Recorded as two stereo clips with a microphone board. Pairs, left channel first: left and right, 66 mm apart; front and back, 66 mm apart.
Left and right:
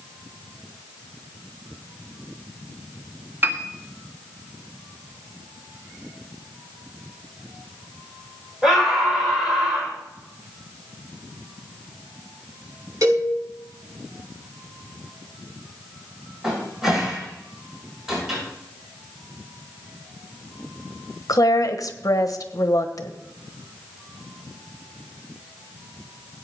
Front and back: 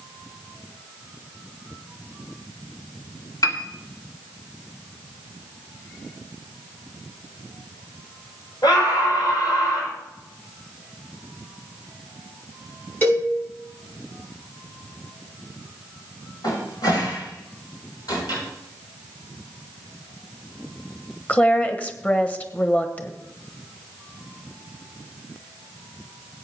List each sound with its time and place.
3.4 s a piano: 30° right, 1.4 m
8.6 s a scream: 5° right, 6 m
13.0 s a cowbell: 60° right, 5 m
16.4 s a cupboard door: 5° right, 5.5 m
21.3 s a woman speaking: 65° left, 1.1 m